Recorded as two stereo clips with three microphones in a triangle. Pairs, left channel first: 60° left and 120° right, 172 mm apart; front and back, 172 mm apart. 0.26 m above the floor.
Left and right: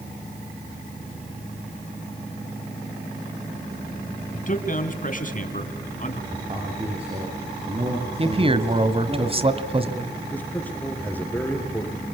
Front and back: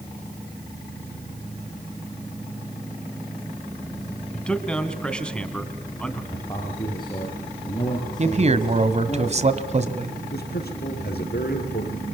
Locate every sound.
4.3 s a man speaking: 85° left, 3 m
6.3 s a man speaking: 65° right, 7.5 m
8.2 s a man speaking: 160° right, 1.8 m
10.3 s a man speaking: 20° right, 6 m